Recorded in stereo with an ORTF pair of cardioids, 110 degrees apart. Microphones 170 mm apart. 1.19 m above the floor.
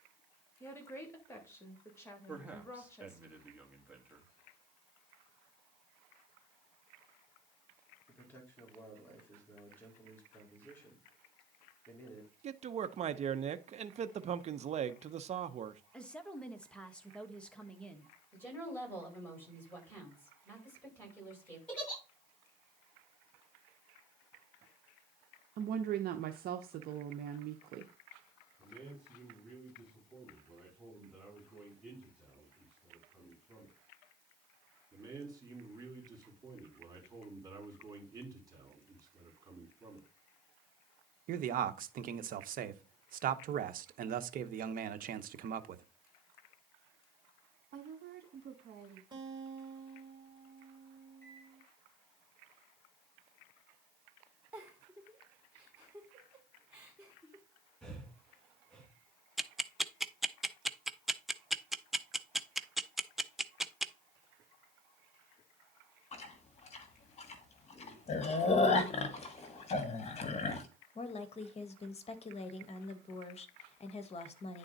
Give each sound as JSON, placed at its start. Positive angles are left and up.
{"t": 0.6, "sound": "a woman speaking", "azimuth_deg": 15, "distance_m": 2.5}
{"t": 2.3, "sound": "a man speaking", "azimuth_deg": -10, "distance_m": 2.0}
{"t": 8.1, "sound": "a man speaking", "azimuth_deg": 10, "distance_m": 4.0}
{"t": 12.4, "sound": "a man speaking", "azimuth_deg": -40, "distance_m": 0.7}
{"t": 15.9, "sound": "a woman speaking", "azimuth_deg": 5, "distance_m": 1.2}
{"t": 18.3, "sound": "a woman speaking", "azimuth_deg": 10, "distance_m": 5.5}
{"t": 21.7, "sound": "a giggle", "azimuth_deg": 10, "distance_m": 6.0}
{"t": 25.6, "sound": "a woman speaking", "azimuth_deg": -65, "distance_m": 0.8}
{"t": 28.6, "sound": "a man speaking", "azimuth_deg": -5, "distance_m": 5.0}
{"t": 34.9, "sound": "a man speaking", "azimuth_deg": -20, "distance_m": 4.0}
{"t": 41.3, "sound": "a man speaking", "azimuth_deg": -55, "distance_m": 1.0}
{"t": 47.7, "sound": "a woman speaking", "azimuth_deg": -70, "distance_m": 2.5}
{"t": 49.1, "sound": "a guitar", "azimuth_deg": -30, "distance_m": 3.0}
{"t": 51.2, "sound": "a microwave", "azimuth_deg": 15, "distance_m": 3.5}
{"t": 54.5, "sound": "a giggle", "azimuth_deg": -10, "distance_m": 4.0}
{"t": 57.8, "sound": "breathing", "azimuth_deg": 5, "distance_m": 2.0}
{"t": 59.4, "sound": "ticking", "azimuth_deg": 0, "distance_m": 0.5}
{"t": 66.1, "sound": "chewing", "azimuth_deg": 40, "distance_m": 1.5}
{"t": 71.0, "sound": "a woman speaking", "azimuth_deg": 40, "distance_m": 1.2}